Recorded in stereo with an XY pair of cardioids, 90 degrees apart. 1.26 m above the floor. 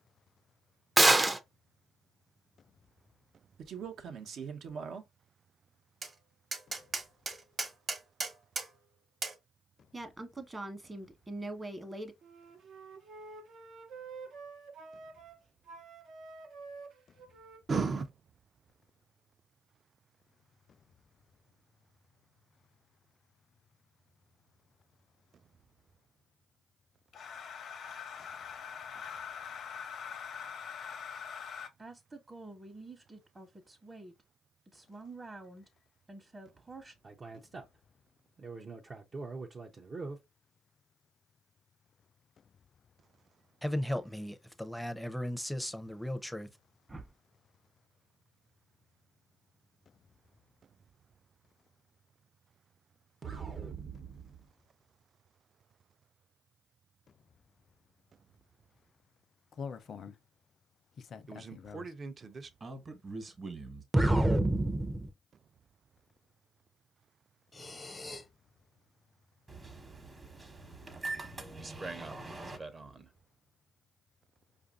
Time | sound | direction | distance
1.0 | a gunshot | 20° right | 0.6 m
3.6 | a man speaking | 70° right | 0.9 m
6.0 | tapping | 40° right | 1.2 m
9.9 | a woman speaking | 25° right | 1.0 m
12.2 | a flute | 65° right | 0.8 m
17.7 | breathing | 40° right | 0.5 m
27.1 | breathing | 65° left | 0.7 m
31.8 | a woman speaking | 25° right | 1.0 m
37.0 | a man speaking | 40° right | 0.6 m
43.6 | a man speaking | 5° left | 0.6 m
46.9 | a whoosh | 20° right | 1.0 m
53.2 | an explosion | 45° right | 0.9 m
59.5 | a man speaking | 60° left | 0.7 m
61.3 | a man speaking | 40° right | 0.7 m
62.6 | a man speaking | 35° right | 1.2 m
63.9 | an explosion | 15° right | 0.6 m
67.5 | breathing | 25° left | 0.6 m
69.5 | a microwave | 30° right | 1.0 m
71.6 | a man speaking | 35° right | 0.9 m